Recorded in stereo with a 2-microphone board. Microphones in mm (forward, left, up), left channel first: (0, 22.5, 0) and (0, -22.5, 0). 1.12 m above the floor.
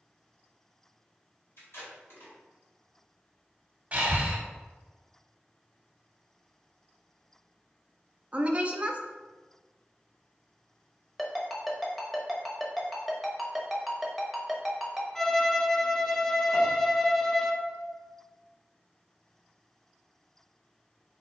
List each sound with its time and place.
1.6 s tape being pulled: 70° left (ahead or behind), 1.9 m
3.9 s breathing: 30° right (ahead or behind), 1.1 m
8.3 s a woman speaking: 25° right (ahead or behind), 0.5 m
11.2 s a ringtone: 5° left (ahead or behind), 0.9 m
15.2 s a violin: 5° left (ahead or behind), 0.6 m
16.5 s a piano: 60° left (ahead or behind), 1.4 m